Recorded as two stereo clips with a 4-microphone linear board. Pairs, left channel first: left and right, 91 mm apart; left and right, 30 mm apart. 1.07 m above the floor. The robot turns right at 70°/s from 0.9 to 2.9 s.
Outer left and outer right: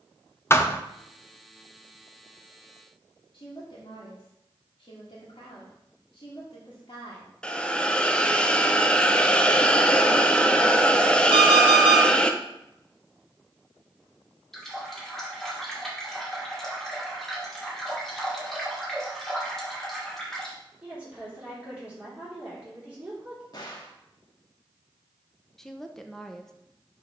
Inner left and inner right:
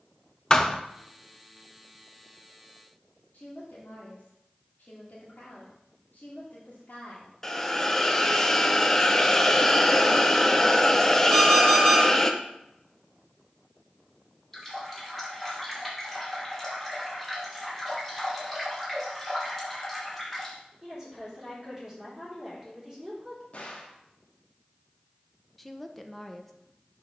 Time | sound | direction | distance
0.5 | a thud | 25° left (ahead or behind) | 0.6 m
3.3 | a woman speaking | 65° left (ahead or behind) | 1.9 m
7.4 | a hiss | 10° left (ahead or behind) | 0.5 m
11.3 | an alarm clock | 10° right (ahead or behind) | 3 m
14.5 | a running tap | 5° left (ahead or behind) | 2 m
20.8 | a woman speaking | 15° right (ahead or behind) | 3 m
23.5 | a gunshot | 45° left (ahead or behind) | 1.2 m
25.6 | a woman speaking | 5° left (ahead or behind) | 0.7 m